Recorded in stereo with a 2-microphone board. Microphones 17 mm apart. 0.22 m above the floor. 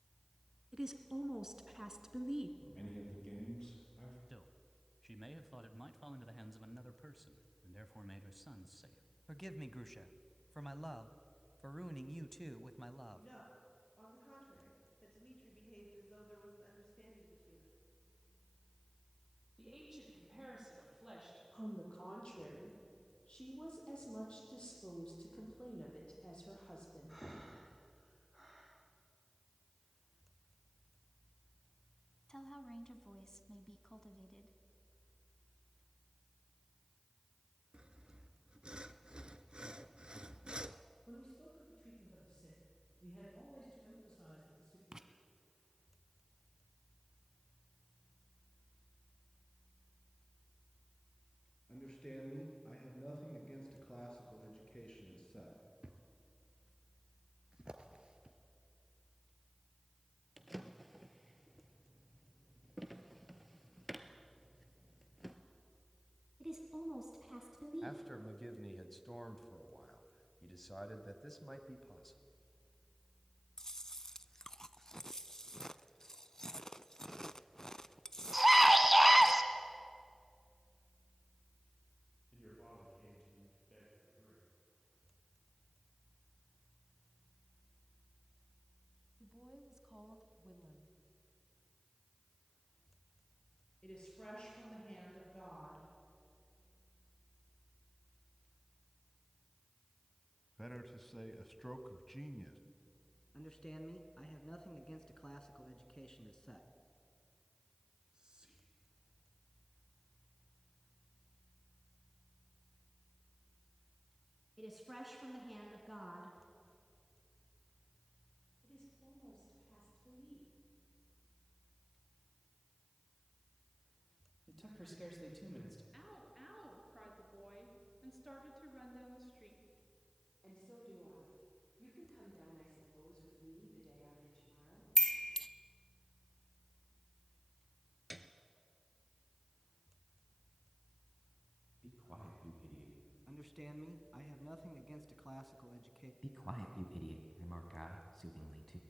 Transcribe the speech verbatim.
It is almost past belief. Many of the games I've... Still, she may have thought it might fall into the hands of another person, and therefore made her son safe. Forgive me, Grusha, for my love, for ruining you too with my love. No, on the contrary, that Dimitri behaved as though there was an understanding between us. The ancient comparison of flesh... On the contrary, she was as much disposed to complain of it as her husband. Tell how range of voice may be cultivated. When we spoke of the treatment of the sick, we had always to emphasize that the sick... Understand me, I have nothing against a classical education as such. It is almost past belief. After McGivney had stormed for a while, he decided that this might be possible. Your father came to you to beg for Druid. The boy was called Winland. It is fresh from the hand of God. Better to say a stroke of genius. Understand me? I have nothing against a classical education as such. See. It is fresh from the hand of God. It is almost past belief. It took her scarcely two minutes to... Ow, ow, cried the boy, and started to run down the street. And so do I. You can come down, I suppose, with me the day after tomorrow. Be quiet, you idiot. Understand me? I have nothing against a classical education. Be quiet, you idiot, remarked Guy soothingly to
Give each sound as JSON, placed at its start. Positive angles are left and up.
{"t": 0.7, "sound": "a woman speaking", "side_deg": -30, "distance_m": 2.0}
{"t": 2.6, "sound": "a man speaking", "side_deg": 55, "distance_m": 5.5}
{"t": 4.3, "sound": "a man speaking", "side_deg": 0, "distance_m": 1.0}
{"t": 9.3, "sound": "a man speaking", "side_deg": 20, "distance_m": 1.1}
{"t": 13.2, "sound": "a woman speaking", "side_deg": 60, "distance_m": 6.5}
{"t": 19.6, "sound": "a woman speaking", "side_deg": -25, "distance_m": 9.0}
{"t": 21.5, "sound": "a woman speaking", "side_deg": 80, "distance_m": 6.0}
{"t": 27.1, "sound": "breathing", "side_deg": 5, "distance_m": 7.5}
{"t": 32.3, "sound": "a woman speaking", "side_deg": 35, "distance_m": 1.5}
{"t": 37.7, "sound": "sawing", "side_deg": -80, "distance_m": 0.8}
{"t": 41.1, "sound": "a man speaking", "side_deg": 75, "distance_m": 7.5}
{"t": 44.9, "sound": "writing", "side_deg": -35, "distance_m": 1.3}
{"t": 51.7, "sound": "a man speaking", "side_deg": 75, "distance_m": 5.0}
{"t": 55.8, "sound": "a thud", "side_deg": -75, "distance_m": 1.9}
{"t": 60.4, "sound": "a drawer", "side_deg": 5, "distance_m": 1.4}
{"t": 66.4, "sound": "a woman speaking", "side_deg": -20, "distance_m": 2.0}
{"t": 67.8, "sound": "a man speaking", "side_deg": 20, "distance_m": 1.6}
{"t": 73.6, "sound": "chewing", "side_deg": 35, "distance_m": 0.5}
{"t": 78.3, "sound": "a scream", "side_deg": -10, "distance_m": 2.0}
{"t": 82.3, "sound": "a man speaking", "side_deg": 45, "distance_m": 6.5}
{"t": 89.2, "sound": "a woman speaking", "side_deg": -30, "distance_m": 2.0}
{"t": 93.8, "sound": "a woman speaking", "side_deg": 70, "distance_m": 6.0}
{"t": 100.6, "sound": "a man speaking", "side_deg": 20, "distance_m": 1.2}
{"t": 103.3, "sound": "a man speaking", "side_deg": 50, "distance_m": 2.0}
{"t": 108.1, "sound": "whispering", "side_deg": -55, "distance_m": 2.5}
{"t": 114.6, "sound": "a woman speaking", "side_deg": 0, "distance_m": 2.5}
{"t": 118.6, "sound": "a woman speaking", "side_deg": 60, "distance_m": 8.5}
{"t": 124.5, "sound": "a man speaking", "side_deg": 20, "distance_m": 6.0}
{"t": 125.9, "sound": "a woman speaking", "side_deg": 20, "distance_m": 4.5}
{"t": 130.4, "sound": "a woman speaking", "side_deg": 60, "distance_m": 10.0}
{"t": 135.0, "sound": "a chime", "side_deg": 30, "distance_m": 0.7}
{"t": 138.1, "sound": "a piano", "side_deg": 0, "distance_m": 1.2}
{"t": 141.8, "sound": "a man speaking", "side_deg": -45, "distance_m": 6.5}
{"t": 143.3, "sound": "a man speaking", "side_deg": 10, "distance_m": 1.7}
{"t": 146.2, "sound": "a man speaking", "side_deg": 25, "distance_m": 1.6}